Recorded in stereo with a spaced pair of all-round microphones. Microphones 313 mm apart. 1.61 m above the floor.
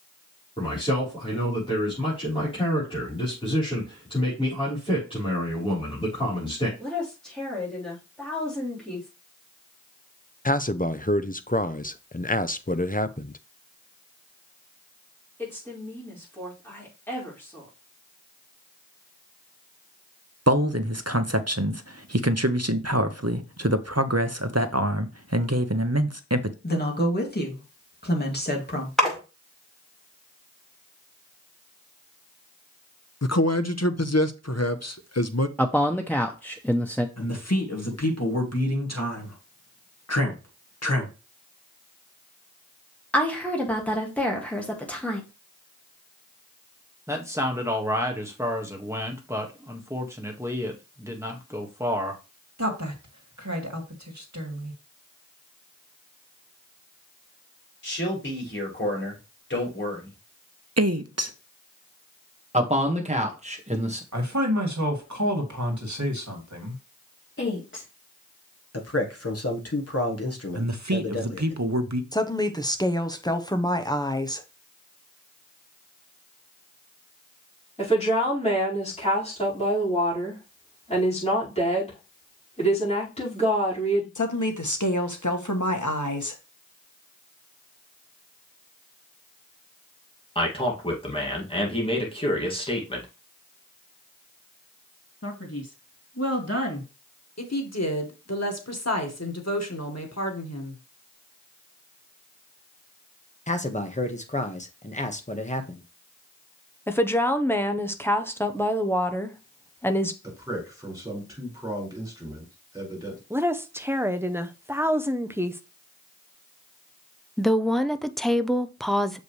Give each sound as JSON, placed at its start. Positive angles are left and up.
{"t": 0.6, "sound": "a man speaking", "side_deg": 20, "distance_m": 4.0}
{"t": 6.8, "sound": "a woman speaking", "side_deg": 5, "distance_m": 4.0}
{"t": 10.4, "sound": "a man speaking", "side_deg": 30, "distance_m": 0.5}
{"t": 15.4, "sound": "a woman speaking", "side_deg": 5, "distance_m": 4.5}
{"t": 20.5, "sound": "a man speaking", "side_deg": -55, "distance_m": 0.8}
{"t": 26.6, "sound": "a woman speaking", "side_deg": 35, "distance_m": 2.5}
{"t": 29.0, "sound": "a splash", "side_deg": 0, "distance_m": 5.0}
{"t": 33.2, "sound": "a man speaking", "side_deg": 60, "distance_m": 0.8}
{"t": 35.6, "sound": "a man speaking", "side_deg": 5, "distance_m": 0.6}
{"t": 37.2, "sound": "a man speaking", "side_deg": 60, "distance_m": 2.5}
{"t": 43.1, "sound": "a woman speaking", "side_deg": 5, "distance_m": 2.0}
{"t": 47.1, "sound": "a man speaking", "side_deg": -10, "distance_m": 1.7}
{"t": 52.6, "sound": "a woman speaking", "side_deg": -70, "distance_m": 2.0}
{"t": 57.8, "sound": "a man speaking", "side_deg": 40, "distance_m": 5.0}
{"t": 60.8, "sound": "a woman speaking", "side_deg": -55, "distance_m": 0.8}
{"t": 62.5, "sound": "a man speaking", "side_deg": -25, "distance_m": 1.6}
{"t": 64.1, "sound": "a man speaking", "side_deg": -70, "distance_m": 2.0}
{"t": 67.4, "sound": "a woman speaking", "side_deg": 40, "distance_m": 3.0}
{"t": 68.7, "sound": "a man speaking", "side_deg": 55, "distance_m": 1.4}
{"t": 70.5, "sound": "a man speaking", "side_deg": -70, "distance_m": 0.9}
{"t": 72.1, "sound": "a woman speaking", "side_deg": 15, "distance_m": 1.0}
{"t": 77.8, "sound": "a woman speaking", "side_deg": 20, "distance_m": 5.0}
{"t": 84.2, "sound": "a woman speaking", "side_deg": 80, "distance_m": 1.5}
{"t": 90.3, "sound": "a man speaking", "side_deg": 20, "distance_m": 2.0}
{"t": 95.2, "sound": "a man speaking", "side_deg": 55, "distance_m": 2.5}
{"t": 97.4, "sound": "a woman speaking", "side_deg": 60, "distance_m": 1.7}
{"t": 103.5, "sound": "a man speaking", "side_deg": 25, "distance_m": 1.2}
{"t": 106.9, "sound": "a woman speaking", "side_deg": 10, "distance_m": 0.8}
{"t": 110.2, "sound": "a man speaking", "side_deg": -10, "distance_m": 5.0}
{"t": 113.3, "sound": "a woman speaking", "side_deg": -10, "distance_m": 0.7}
{"t": 117.4, "sound": "a woman speaking", "side_deg": 0, "distance_m": 0.5}